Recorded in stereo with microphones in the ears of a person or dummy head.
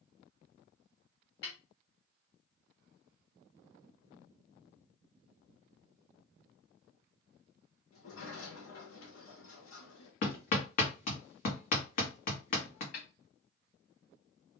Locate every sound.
1.4 s a snare drum: 55° left (ahead or behind), 1.2 m
7.9 s a sliding door: 85° left, 0.9 m
10.2 s hammering: 45° left (ahead or behind), 0.8 m
12.9 s a snare drum: 50° left (ahead or behind), 1.6 m